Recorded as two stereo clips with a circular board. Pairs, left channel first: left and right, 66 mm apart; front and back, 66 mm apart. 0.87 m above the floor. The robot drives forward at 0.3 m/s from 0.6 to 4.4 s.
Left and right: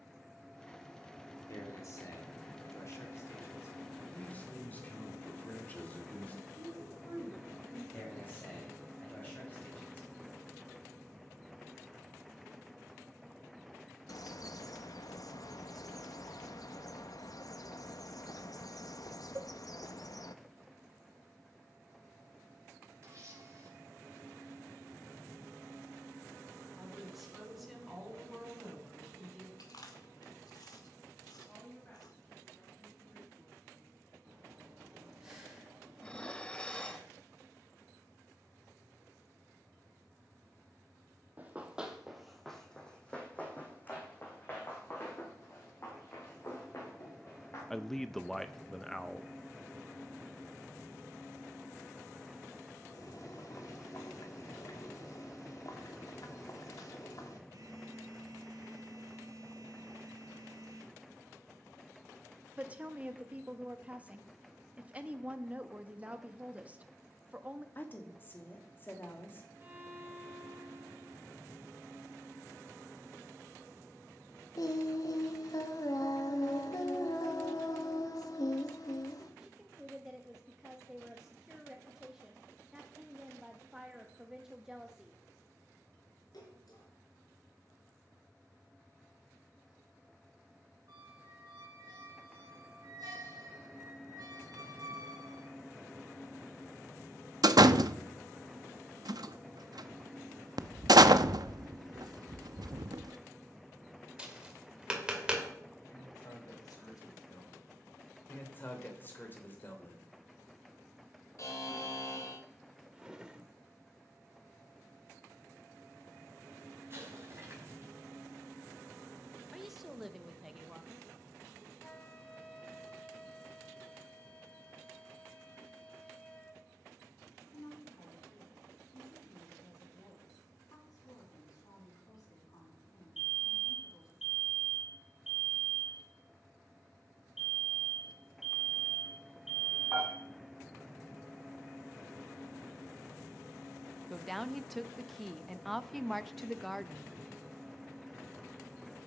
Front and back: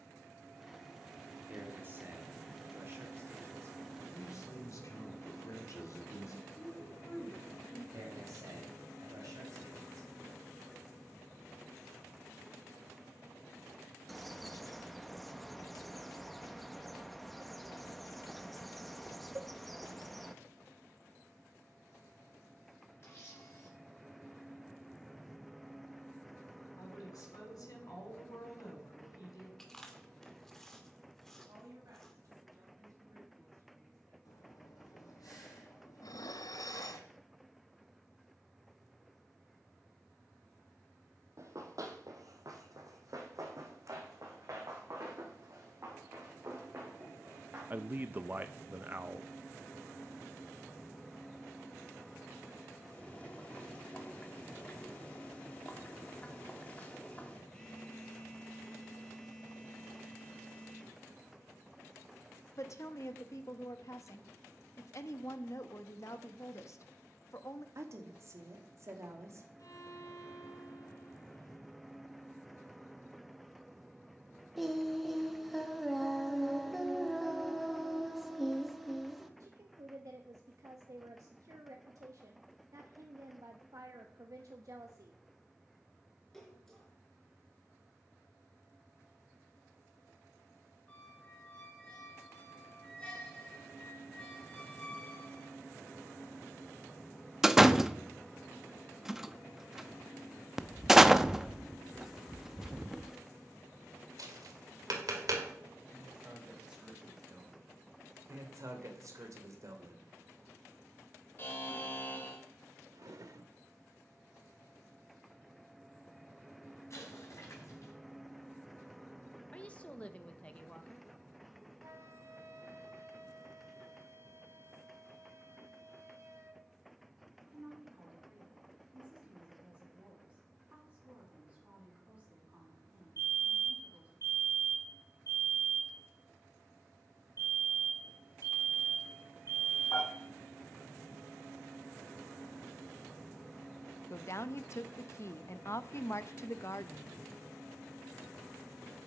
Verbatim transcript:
Very sad. The sharp stitches. These things count for branches against fruit. Very sad. The sharp stitches. I've been closing all the world over. All year round. I lead the life of an owl. But tell me of the people who are passing. If any one noteworthy thou beholdest, for only— I didn't see it, said Alice. He concluded that it was because they were of secure reputation, not penned in by the fire of provincial jealousy. Kenneth tugged at the skirts of his velvet. Kenneth tugged at the skirts of his velvet. Are you still living with Peggy Walker? In occupied Freedom, Missus Lee does it yours. Talk store things while you closely haunt him, and intervals. So down he took the key, and off he marched to the garden.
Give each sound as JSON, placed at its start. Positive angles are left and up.
{"t": 1.5, "sound": "a man speaking", "azimuth_deg": 125, "distance_m": 2.5}
{"t": 4.1, "sound": "a man speaking", "azimuth_deg": 25, "distance_m": 3.0}
{"t": 6.5, "sound": "a woman speaking", "azimuth_deg": 50, "distance_m": 3.5}
{"t": 7.9, "sound": "a man speaking", "azimuth_deg": 155, "distance_m": 5.5}
{"t": 14.1, "sound": "a bird", "azimuth_deg": 90, "distance_m": 0.7}
{"t": 19.4, "sound": "a cowbell", "azimuth_deg": -130, "distance_m": 0.6}
{"t": 23.0, "sound": "a camera shutter", "azimuth_deg": -45, "distance_m": 4.5}
{"t": 26.8, "sound": "a woman speaking", "azimuth_deg": 0, "distance_m": 6.5}
{"t": 29.6, "sound": "chewing", "azimuth_deg": 80, "distance_m": 1.8}
{"t": 31.5, "sound": "a woman speaking", "azimuth_deg": 150, "distance_m": 6.0}
{"t": 34.2, "sound": "breathing", "azimuth_deg": -10, "distance_m": 5.0}
{"t": 36.0, "sound": "dishes clattering", "azimuth_deg": 15, "distance_m": 0.6}
{"t": 41.4, "sound": "running footsteps", "azimuth_deg": -150, "distance_m": 1.9}
{"t": 47.7, "sound": "a man speaking", "azimuth_deg": 170, "distance_m": 0.5}
{"t": 52.9, "sound": "boiling", "azimuth_deg": 65, "distance_m": 1.9}
{"t": 57.5, "sound": "a phone buzzing", "azimuth_deg": -75, "distance_m": 1.3}
{"t": 62.6, "sound": "a woman speaking", "azimuth_deg": -25, "distance_m": 1.2}
{"t": 67.8, "sound": "a woman speaking", "azimuth_deg": 145, "distance_m": 2.0}
{"t": 69.6, "sound": "a violin", "azimuth_deg": -30, "distance_m": 1.9}
{"t": 74.6, "sound": "singing", "azimuth_deg": 90, "distance_m": 1.1}
{"t": 79.4, "sound": "a woman speaking", "azimuth_deg": -170, "distance_m": 0.9}
{"t": 86.3, "sound": "a splash", "azimuth_deg": 85, "distance_m": 4.0}
{"t": 90.9, "sound": "a squeak", "azimuth_deg": -70, "distance_m": 4.5}
{"t": 97.4, "sound": "a door slam", "azimuth_deg": -100, "distance_m": 0.5}
{"t": 104.2, "sound": "tapping", "azimuth_deg": -165, "distance_m": 2.5}
{"t": 105.8, "sound": "a man speaking", "azimuth_deg": 105, "distance_m": 5.5}
{"t": 108.3, "sound": "a man speaking", "azimuth_deg": 150, "distance_m": 2.5}
{"t": 111.4, "sound": "a buzzer", "azimuth_deg": 55, "distance_m": 2.0}
{"t": 112.9, "sound": "a drawer", "azimuth_deg": -165, "distance_m": 0.9}
{"t": 116.9, "sound": "an explosion", "azimuth_deg": -40, "distance_m": 4.5}
{"t": 119.5, "sound": "a woman speaking", "azimuth_deg": -10, "distance_m": 0.9}
{"t": 121.8, "sound": "a flute", "azimuth_deg": 155, "distance_m": 1.6}
{"t": 127.4, "sound": "a woman speaking", "azimuth_deg": 115, "distance_m": 6.5}
{"t": 133.2, "sound": "a fire alarm", "azimuth_deg": -5, "distance_m": 5.0}
{"t": 139.9, "sound": "dishes clattering", "azimuth_deg": -30, "distance_m": 4.5}
{"t": 144.1, "sound": "a woman speaking", "azimuth_deg": 0, "distance_m": 0.6}